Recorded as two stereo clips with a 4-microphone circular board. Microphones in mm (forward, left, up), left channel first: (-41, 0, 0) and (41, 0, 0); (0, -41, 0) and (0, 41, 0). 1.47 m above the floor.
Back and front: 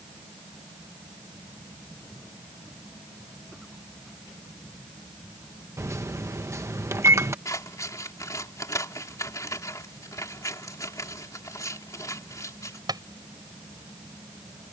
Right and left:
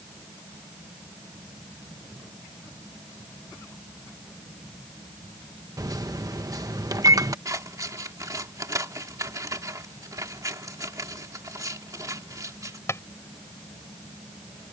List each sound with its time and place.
5.8 s a microwave: 50° left
7.5 s scissors: 135° left
12.9 s tapping: 35° right